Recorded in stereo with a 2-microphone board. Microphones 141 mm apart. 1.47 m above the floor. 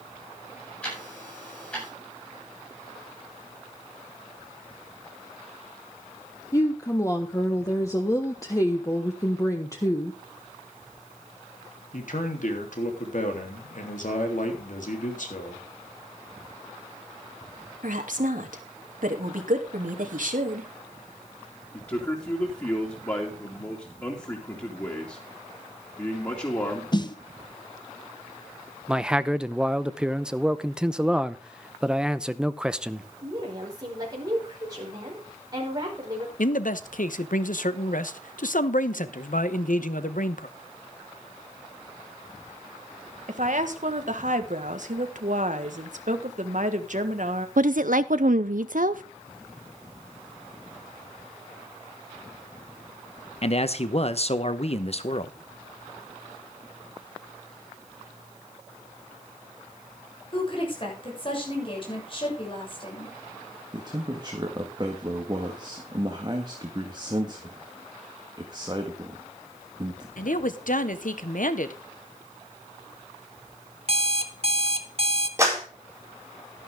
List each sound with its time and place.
0.8 s ticking: 10° left (ahead or behind), 7.5 m
6.5 s a woman speaking: 20° left (ahead or behind), 1.1 m
11.9 s a man speaking: 65° left (ahead or behind), 3 m
17.8 s a woman speaking: 70° right (ahead or behind), 3 m
21.7 s a man speaking: 25° left (ahead or behind), 2.5 m
26.9 s a snare drum: 30° left (ahead or behind), 1.0 m
28.9 s a man speaking: 5° right (ahead or behind), 0.7 m
33.2 s a woman speaking: 25° right (ahead or behind), 5 m
36.4 s a man speaking: 70° left (ahead or behind), 1.0 m
43.3 s a woman speaking: 65° right (ahead or behind), 1.7 m
47.6 s a woman speaking: 75° right (ahead or behind), 0.5 m
53.4 s a man speaking: 45° left (ahead or behind), 1.0 m
60.3 s a woman speaking: 40° left (ahead or behind), 7.5 m
63.7 s a man speaking: 30° right (ahead or behind), 1.7 m
70.2 s a woman speaking: 70° left (ahead or behind), 1.2 m
73.9 s an alarm clock: 45° right (ahead or behind), 1.3 m
75.4 s a clap: 20° right (ahead or behind), 7 m